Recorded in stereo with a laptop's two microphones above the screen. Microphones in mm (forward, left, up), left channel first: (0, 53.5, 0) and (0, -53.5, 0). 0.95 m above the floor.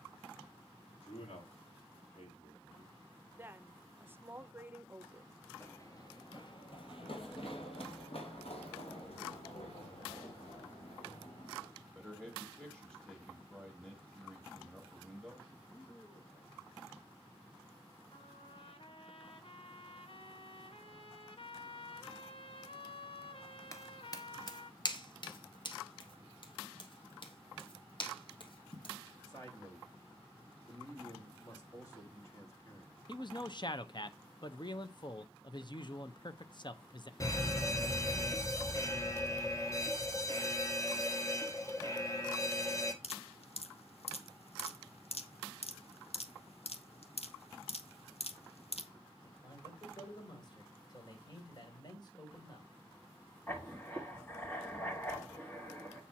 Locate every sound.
1.0 s a man speaking: 75° left (ahead or behind), 2.5 m
3.4 s a woman speaking: 20° right (ahead or behind), 0.6 m
5.6 s running footsteps: 25° left (ahead or behind), 1.0 m; by 11.7 s 80° left, 5 m
11.9 s a man speaking: centre (ahead or behind), 1.3 m
15.7 s a woman speaking: 85° left, 5 m
18.1 s a trumpet: 60° left (ahead or behind), 1.2 m
23.7 s footsteps: 30° left (ahead or behind), 1.0 m; by 28.9 s 50° left (ahead or behind), 3 m
29.3 s a man speaking: 30° left (ahead or behind), 3 m
33.1 s a man speaking: 45° left (ahead or behind), 0.6 m
37.2 s a fire alarm: 30° left (ahead or behind), 1.4 m
43.0 s dripping: 70° left (ahead or behind), 1.1 m
49.2 s a man speaking: 40° left (ahead or behind), 4 m
53.5 s writing: 20° left (ahead or behind), 2.5 m